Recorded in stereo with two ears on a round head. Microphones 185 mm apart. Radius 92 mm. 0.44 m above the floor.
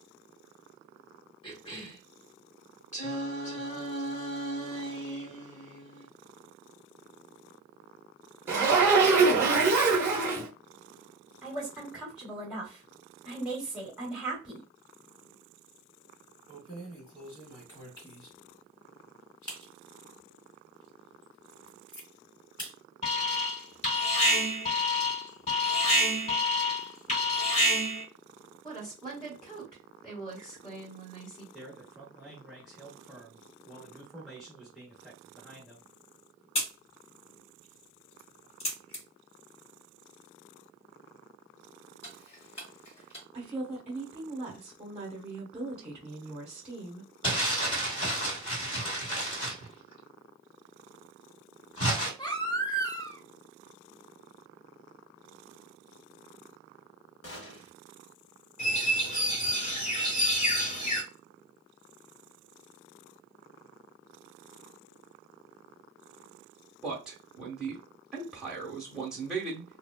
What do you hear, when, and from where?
1.4 s a cough: 25° left (ahead or behind), 0.9 m
2.9 s singing: 35° left (ahead or behind), 1.0 m
8.5 s a zipper: 15° right (ahead or behind), 1.1 m
11.4 s a woman speaking: 5° right (ahead or behind), 1.5 m
16.5 s keys jangling: 25° left (ahead or behind), 1.5 m
23.0 s an alarm: 35° left (ahead or behind), 0.9 m
28.6 s a woman speaking: 5° left (ahead or behind), 1.6 m
31.5 s a man speaking: centre (ahead or behind), 0.9 m
36.5 s a crack: 30° left (ahead or behind), 1.6 m
42.0 s ticking: 30° left (ahead or behind), 1.3 m
43.3 s a woman speaking: 25° right (ahead or behind), 1.0 m
47.2 s crumpling: 25° left (ahead or behind), 1.8 m
52.2 s a baby crying: 20° left (ahead or behind), 0.7 m
57.2 s a gunshot: 60° left (ahead or behind), 0.9 m
58.6 s a bird: 35° left (ahead or behind), 1.7 m
66.8 s a man speaking: 5° right (ahead or behind), 0.8 m